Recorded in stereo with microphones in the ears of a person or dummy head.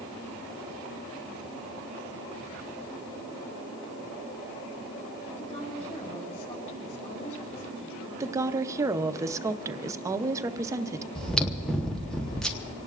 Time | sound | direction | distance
5.4 | a woman speaking | 40° left (ahead or behind) | 4.5 m
8.2 | a woman speaking | 20° right (ahead or behind) | 0.7 m
11.2 | chewing | 5° left (ahead or behind) | 1.1 m